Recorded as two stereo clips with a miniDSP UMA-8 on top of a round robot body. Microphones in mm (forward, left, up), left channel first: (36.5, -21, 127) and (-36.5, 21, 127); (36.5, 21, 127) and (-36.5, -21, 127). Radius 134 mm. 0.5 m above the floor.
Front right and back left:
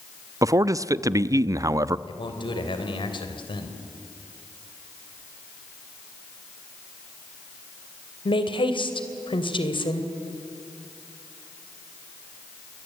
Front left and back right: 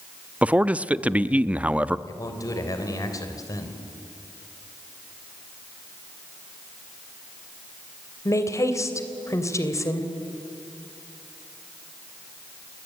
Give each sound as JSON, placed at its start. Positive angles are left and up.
{"t": 0.4, "sound": "a man speaking", "azimuth_deg": 145, "distance_m": 0.8}
{"t": 2.1, "sound": "a man speaking", "azimuth_deg": -15, "distance_m": 3.5}
{"t": 8.2, "sound": "a woman speaking", "azimuth_deg": -25, "distance_m": 3.0}